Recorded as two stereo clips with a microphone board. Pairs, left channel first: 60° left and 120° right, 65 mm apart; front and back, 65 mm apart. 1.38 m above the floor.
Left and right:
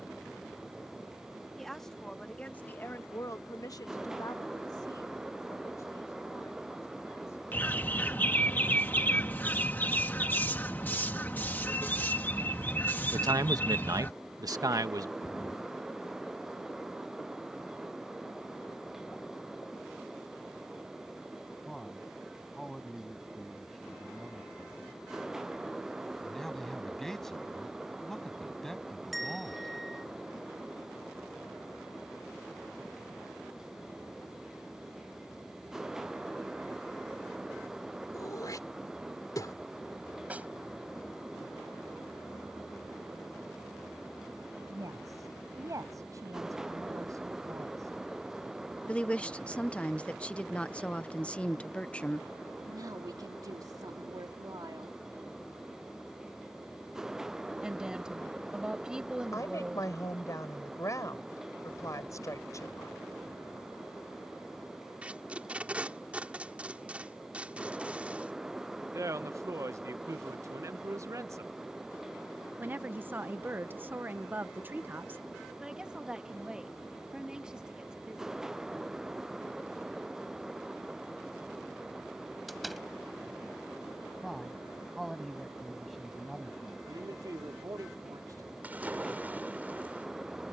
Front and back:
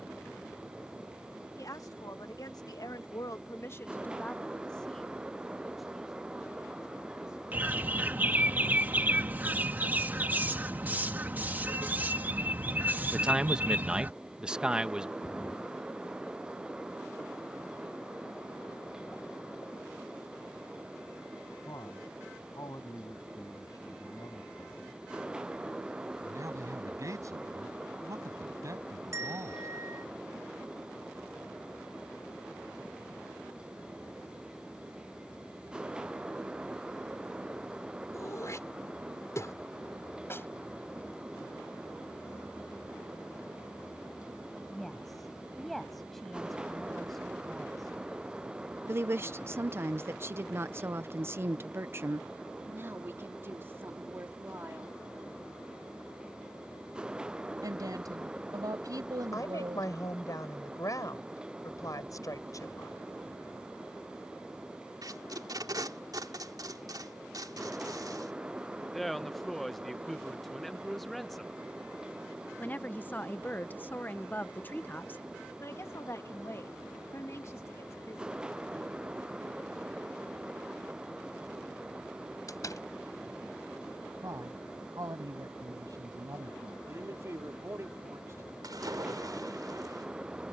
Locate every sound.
1.6 s a woman speaking: 25° right; by 7.4 s 105° left
7.5 s a bird: 120° left
13.1 s a man speaking: 105° right
15.2 s a splash: 30° left
21.7 s a man speaking: 25° right
26.2 s a man speaking: 145° left
29.1 s a bell: 150° left
38.1 s throat clearing: 40° left
40.3 s a snare drum: 50° right
44.7 s a woman speaking: 85° right
48.9 s a woman speaking: 130° left
52.6 s a woman speaking: 130° right
57.6 s a woman speaking: 160° left
59.3 s a woman speaking: 30° left
65.0 s tape being pulled: 170° left
68.9 s a man speaking: 85° right
72.6 s a woman speaking: 60° right
75.6 s a woman speaking: 40° right
82.5 s a door slam: 30° right
84.2 s a man speaking: 150° left
86.9 s a man speaking: 140° right
88.6 s a splash: 175° left